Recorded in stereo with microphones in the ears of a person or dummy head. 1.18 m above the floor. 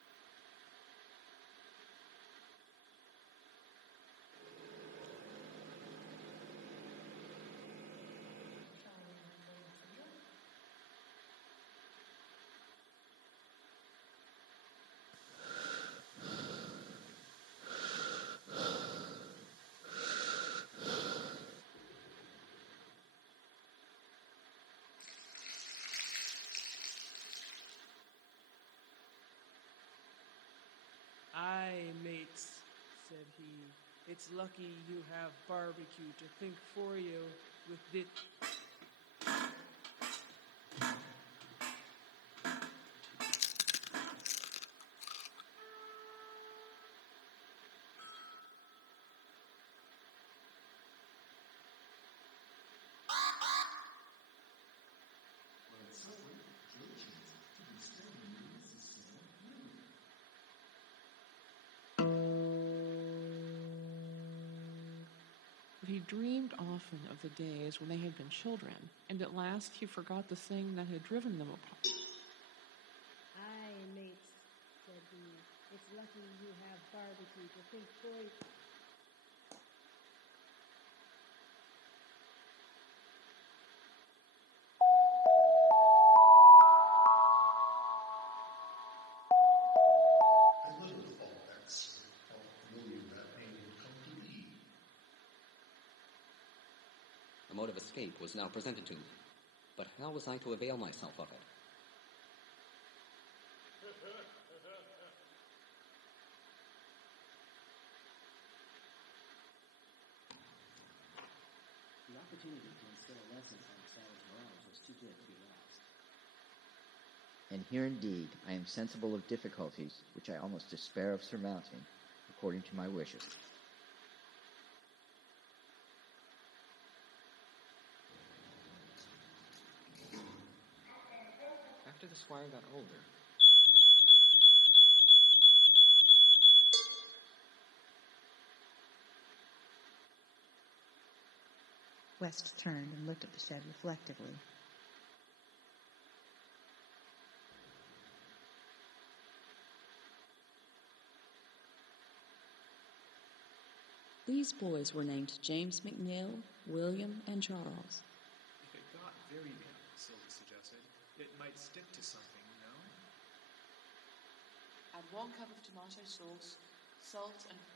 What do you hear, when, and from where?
4.3 s a microwave: 40° right (ahead or behind), 4 m
8.8 s a woman speaking: 55° left (ahead or behind), 8 m
15.1 s breathing: 25° right (ahead or behind), 0.5 m
21.7 s a splash: 50° left (ahead or behind), 1.3 m
25.0 s crumpling: 50° left (ahead or behind), 4.5 m
31.3 s a woman speaking: 65° right (ahead or behind), 0.8 m
38.2 s a squeak: 65° right (ahead or behind), 1.5 m
43.3 s chewing: 35° left (ahead or behind), 0.6 m
45.6 s a trumpet: 35° right (ahead or behind), 7 m
48.0 s a chime: 15° left (ahead or behind), 6.5 m
53.1 s an alarm: 35° right (ahead or behind), 3.5 m
55.7 s a man speaking: 80° left, 9 m
62.0 s a guitar: 85° left, 1.3 m
65.8 s a woman speaking: 50° right (ahead or behind), 0.5 m
71.8 s a cowbell: 45° left (ahead or behind), 5 m
73.3 s a woman speaking: 40° left (ahead or behind), 0.9 m
78.4 s an explosion: 10° right (ahead or behind), 0.7 m
84.8 s an alarm: 15° left (ahead or behind), 1.0 m
90.6 s a man speaking: 50° left (ahead or behind), 8 m
97.5 s a man speaking: 30° left (ahead or behind), 1.0 m
103.8 s laughter: 25° left (ahead or behind), 4 m
110.3 s tearing paper: 60° left (ahead or behind), 2 m
112.1 s a man speaking: 30° left (ahead or behind), 2.5 m
117.5 s a man speaking: 5° right (ahead or behind), 0.5 m
123.2 s a gunshot: 65° left (ahead or behind), 3 m
128.1 s a sliding door: 55° left (ahead or behind), 6 m
131.8 s a man speaking: 5° right (ahead or behind), 1.4 m
133.4 s a fire alarm: 30° left (ahead or behind), 3.5 m
136.7 s a cowbell: 80° right, 3.5 m
142.2 s a woman speaking: 20° left (ahead or behind), 0.5 m
147.5 s a splash: 55° left (ahead or behind), 3.5 m
154.3 s a woman speaking: 25° left (ahead or behind), 0.6 m
158.6 s a man speaking: 70° right (ahead or behind), 2.5 m
164.9 s a woman speaking: centre (ahead or behind), 2.5 m